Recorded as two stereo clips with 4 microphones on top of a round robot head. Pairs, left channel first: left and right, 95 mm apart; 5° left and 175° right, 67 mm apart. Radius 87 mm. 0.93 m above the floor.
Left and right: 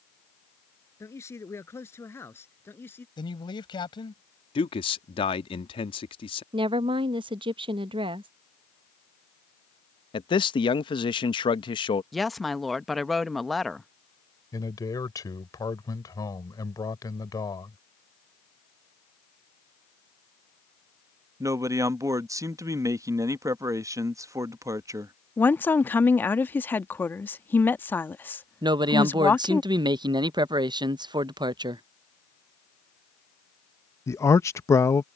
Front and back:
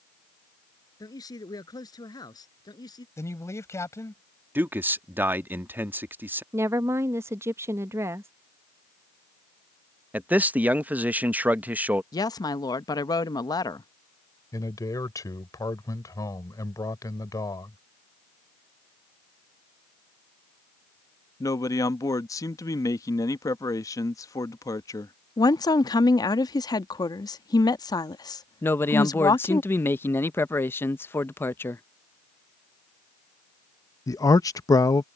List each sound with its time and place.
1.0 s a man speaking: 30° left; by 3.1 s 20° left
3.2 s a man speaking: 50° left
4.5 s a man speaking: 125° left
6.5 s a woman speaking: 125° right
10.1 s a man speaking: 120° left
12.1 s a woman speaking: straight ahead
14.5 s a man speaking: 40° left
21.4 s a man speaking: 35° right
25.4 s a woman speaking: 20° left
28.6 s a man speaking: 50° right
34.1 s a man speaking: 30° left